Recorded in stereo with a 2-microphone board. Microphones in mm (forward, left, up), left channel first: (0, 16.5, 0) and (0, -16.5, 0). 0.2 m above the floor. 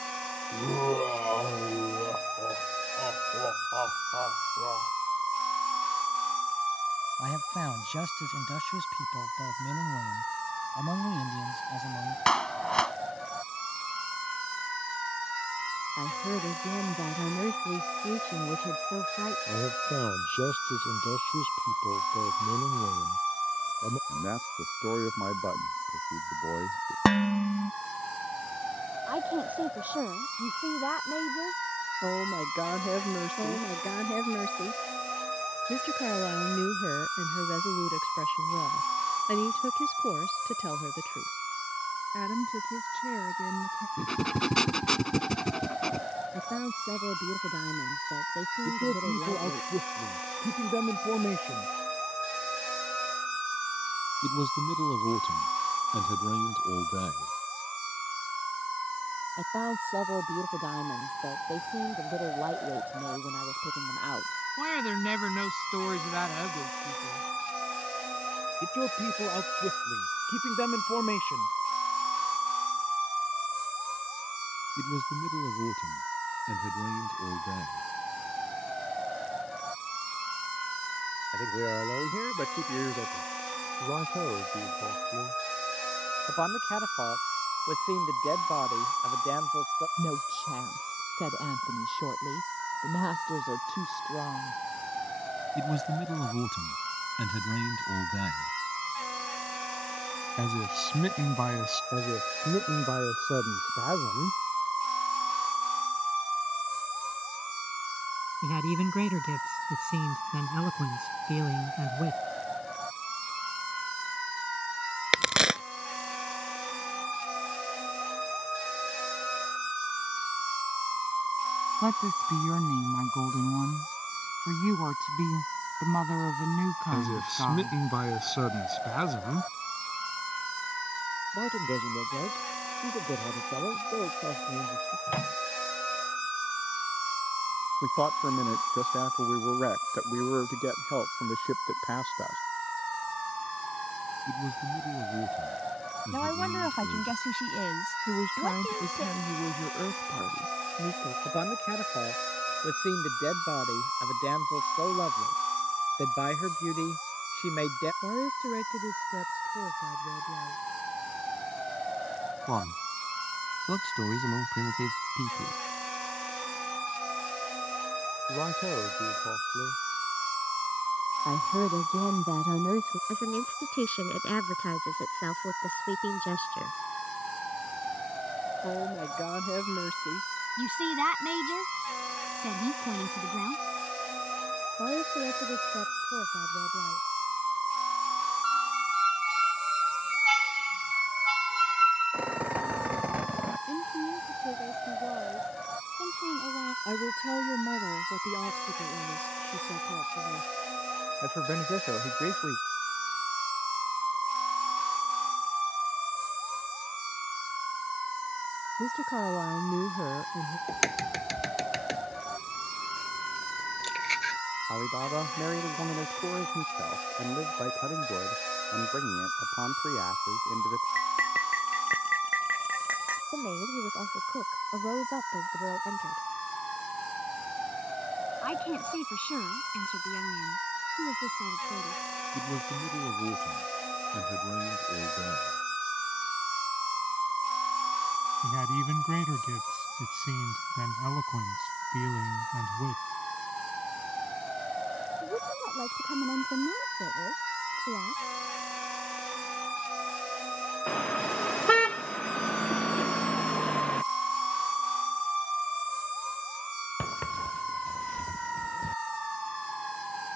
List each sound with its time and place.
0.5 s laughter: 60° left (ahead or behind); by 4.9 s 10° left (ahead or behind)
7.2 s a man speaking: 10° left (ahead or behind)
12.3 s a clap: 20° left (ahead or behind)
16.0 s a woman speaking: 65° left (ahead or behind)
19.5 s a man speaking: 55° left (ahead or behind)
24.1 s a man speaking: 60° right (ahead or behind)
27.1 s dishes clattering: 10° left (ahead or behind)
29.1 s a woman speaking: 60° right (ahead or behind)
30.4 s a woman speaking: 65° left (ahead or behind)
32.0 s a woman speaking: 30° right (ahead or behind)
33.4 s a woman speaking: 65° left (ahead or behind)
35.7 s a woman speaking: 45° left (ahead or behind)
42.1 s a woman speaking: 25° right (ahead or behind)
44.0 s breathing: 15° left (ahead or behind)
46.3 s a woman speaking: 25° right (ahead or behind)
48.6 s a man speaking: 70° right (ahead or behind)
54.2 s a man speaking: 20° left (ahead or behind)
59.4 s a woman speaking: 65° right (ahead or behind)
64.6 s a woman speaking: 10° right (ahead or behind)
68.6 s a man speaking: 55° left (ahead or behind)
74.8 s a man speaking: 25° left (ahead or behind)
81.3 s a man speaking: 35° left (ahead or behind)
83.8 s a man speaking: 45° right (ahead or behind)
86.3 s a man speaking: 60° left (ahead or behind)
90.0 s a woman speaking: 5° right (ahead or behind)
95.5 s a man speaking: 5° left (ahead or behind)
100.4 s a man speaking: 10° right (ahead or behind)
101.9 s a man speaking: 65° right (ahead or behind)
108.4 s a man speaking: 30° right (ahead or behind)
115.1 s a crack: 15° right (ahead or behind)
121.8 s a woman speaking: 35° right (ahead or behind)
126.9 s a man speaking: 5° right (ahead or behind)
131.3 s a man speaking: 60° left (ahead or behind)
135.1 s a microwave: 70° left (ahead or behind)
137.8 s a man speaking: 30° left (ahead or behind)
144.3 s a man speaking: 50° right (ahead or behind)
146.1 s a woman speaking: 20° left (ahead or behind)
148.1 s a woman speaking: 85° left
151.2 s a man speaking: 60° left (ahead or behind)
158.0 s a woman speaking: 65° right (ahead or behind)
162.5 s a man speaking: 20° left (ahead or behind)
168.3 s a man speaking: 45° left (ahead or behind)
171.2 s a woman speaking: 45° right (ahead or behind)
173.1 s a woman speaking: 55° left (ahead or behind)
178.6 s a woman speaking: 65° left (ahead or behind)
180.6 s a woman speaking: 45° right (ahead or behind)
184.8 s a woman speaking: 25° right (ahead or behind)
188.4 s a squeak: 10° right (ahead or behind)
192.1 s a rattle: 45° right (ahead or behind)
193.7 s a woman speaking: 15° right (ahead or behind)
196.8 s a woman speaking: 60° left (ahead or behind)
201.2 s a man speaking: 85° right
208.8 s a woman speaking: 10° left (ahead or behind)
210.7 s a crack: 5° left (ahead or behind)
214.7 s a man speaking: 85° right
220.9 s cutlery clinking: 70° right (ahead or behind)
223.3 s a woman speaking: 55° right (ahead or behind)
228.4 s a woman speaking: 45° left (ahead or behind)
232.3 s a man speaking: 5° right (ahead or behind)
238.4 s a man speaking: 25° right (ahead or behind)
245.2 s a woman speaking: 70° right (ahead or behind)
250.9 s a car horn: 35° left (ahead or behind)
257.0 s footsteps: 55° left (ahead or behind); by 258.9 s 40° left (ahead or behind)